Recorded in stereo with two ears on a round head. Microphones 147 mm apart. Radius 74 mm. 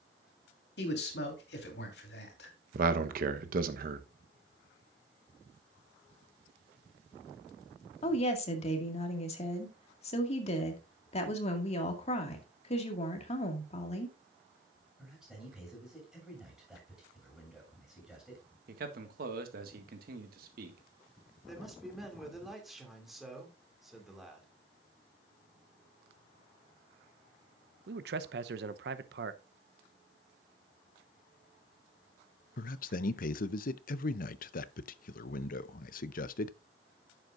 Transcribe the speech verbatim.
He would smoke if it weren't for that. But I don't care. It doesn't hurt. "Oh, yes," said Davy, nodding his head. "So he did. That was when we all cried, 'cause you weren't home, Polly." "Perhaps then he pays a visit every night to that particular window," I suggested. He kept them closed as he continued to speak. "There must be men where the lights shine so," said the lad. "We were trespassers at a private park." "Perhaps then he pays a visit every night to that particular window," I suggested.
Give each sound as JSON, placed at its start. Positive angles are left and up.
{"t": 0.8, "sound": "a man speaking", "side_deg": 70, "distance_m": 2.5}
{"t": 2.7, "sound": "a man speaking", "side_deg": -60, "distance_m": 1.0}
{"t": 8.0, "sound": "a woman speaking", "side_deg": 40, "distance_m": 2.0}
{"t": 15.0, "sound": "a man speaking", "side_deg": -5, "distance_m": 7.5}
{"t": 18.7, "sound": "a man speaking", "side_deg": -60, "distance_m": 1.7}
{"t": 21.5, "sound": "a man speaking", "side_deg": 0, "distance_m": 2.5}
{"t": 27.9, "sound": "a man speaking", "side_deg": -70, "distance_m": 0.8}
{"t": 32.6, "sound": "a man speaking", "side_deg": 55, "distance_m": 0.5}